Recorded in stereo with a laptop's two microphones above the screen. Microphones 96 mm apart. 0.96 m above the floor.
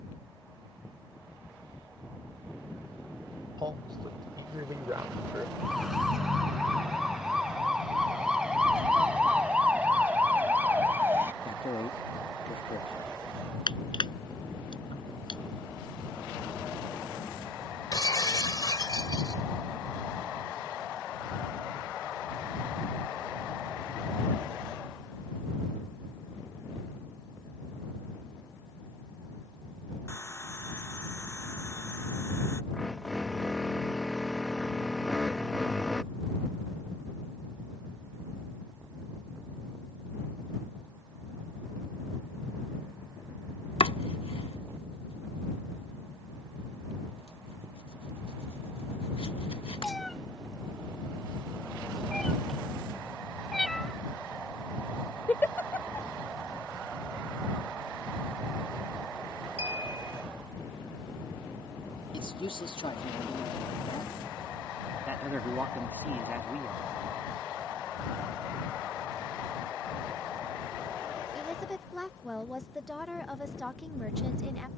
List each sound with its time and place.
3.6 s a man speaking: 55° right (ahead or behind); by 5.5 s 20° right (ahead or behind)
5.6 s a siren: 5° right (ahead or behind); by 11.3 s 25° right (ahead or behind)
11.4 s a man speaking: 70° left (ahead or behind)
13.7 s crushing: 60° left (ahead or behind)
17.9 s breaking glass: 45° left (ahead or behind)
30.1 s a bell: 25° left (ahead or behind)
32.7 s a drill: 5° left (ahead or behind)
43.8 s chopping: 80° left
49.8 s a cat meowing: 5° left (ahead or behind)
55.3 s a giggle: 15° left (ahead or behind)
59.6 s a clink: 75° left (ahead or behind)
62.1 s a man speaking: 65° left (ahead or behind)
65.1 s a man speaking: 15° right (ahead or behind)
71.3 s a woman speaking: centre (ahead or behind)